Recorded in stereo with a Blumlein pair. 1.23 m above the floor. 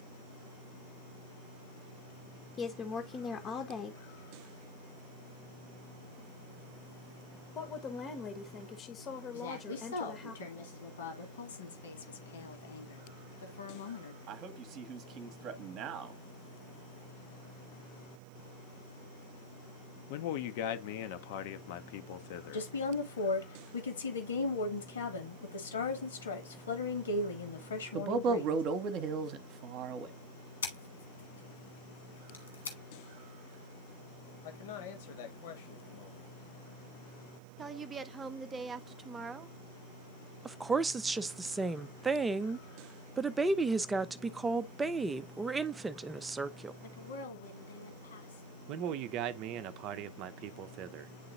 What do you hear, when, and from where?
2.6 s a woman speaking: 30° left, 1.0 m
7.5 s a woman speaking: 30° left, 1.1 m
9.3 s a woman speaking: 65° left, 1.9 m
11.4 s a woman speaking: 65° left, 1.9 m
14.3 s a man speaking: 35° right, 1.0 m
20.1 s a man speaking: 50° left, 0.8 m
22.5 s a woman speaking: 70° left, 1.8 m
27.9 s a man speaking: 35° right, 1.1 m
30.6 s scissors: 70° left, 2 m
34.4 s a man speaking: 55° left, 1.4 m
37.6 s a woman speaking: 20° right, 0.7 m
40.5 s a woman speaking: 10° right, 0.6 m
46.8 s a woman speaking: 65° left, 1.9 m
48.7 s a man speaking: 40° right, 0.7 m